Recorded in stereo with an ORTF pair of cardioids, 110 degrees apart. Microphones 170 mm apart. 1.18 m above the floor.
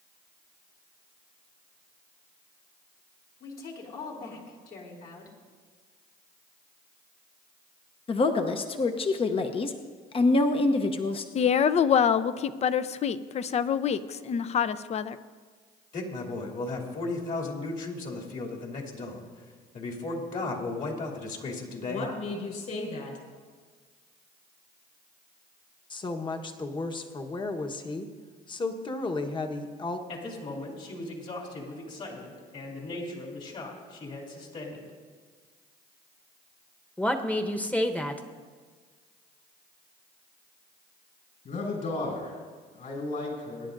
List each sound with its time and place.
3.4 s a woman speaking: 60° left, 3.5 m
8.1 s a woman speaking: 35° left, 0.8 m
11.3 s a woman speaking: 40° left, 0.6 m
15.9 s a man speaking: 50° left, 3 m
21.9 s a woman speaking: 50° left, 5 m
25.9 s a woman speaking: 30° left, 1.3 m
30.1 s a man speaking: 50° left, 3 m
37.0 s a woman speaking: 10° left, 1.1 m
41.5 s a man speaking: 55° left, 6 m